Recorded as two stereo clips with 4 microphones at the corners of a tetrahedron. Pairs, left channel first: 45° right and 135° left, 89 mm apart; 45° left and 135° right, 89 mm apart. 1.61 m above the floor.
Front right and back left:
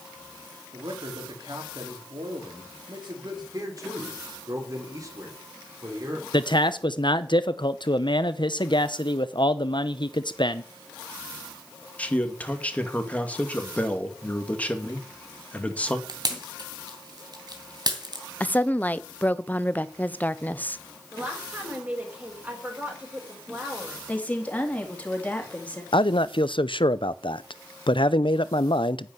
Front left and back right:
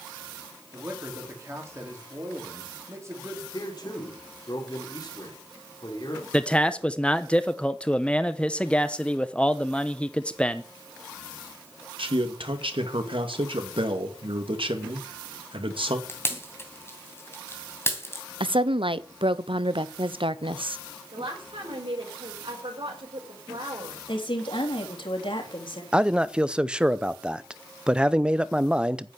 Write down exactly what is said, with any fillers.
The liquor that the cask that is boiled in makes a good spear too, drove them eastward. For the earth. The task was not difficult to a man of his sagacity with all the money he could spend. She had touched in her passage a bell near the chimney, and had sunk. A sudden light broke upon Rebecca's darkness. The last time I made a cake, I forgot to put the flour in. They seemed unable to adapt themselves. I did not feel so sure about that, but having made up my mind to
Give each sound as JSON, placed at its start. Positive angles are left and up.
{"t": 0.7, "sound": "a man speaking", "azimuth_deg": 165, "distance_m": 4.5}
{"t": 3.5, "sound": "a man speaking", "azimuth_deg": 85, "distance_m": 4.0}
{"t": 6.3, "sound": "a man speaking", "azimuth_deg": -30, "distance_m": 0.8}
{"t": 12.0, "sound": "a man speaking", "azimuth_deg": -120, "distance_m": 2.5}
{"t": 16.1, "sound": "a pop", "azimuth_deg": 105, "distance_m": 2.5}
{"t": 18.4, "sound": "a woman speaking", "azimuth_deg": -115, "distance_m": 0.7}
{"t": 21.1, "sound": "a woman speaking", "azimuth_deg": -155, "distance_m": 5.5}
{"t": 24.1, "sound": "a woman speaking", "azimuth_deg": 30, "distance_m": 3.5}
{"t": 25.9, "sound": "a man speaking", "azimuth_deg": -55, "distance_m": 0.7}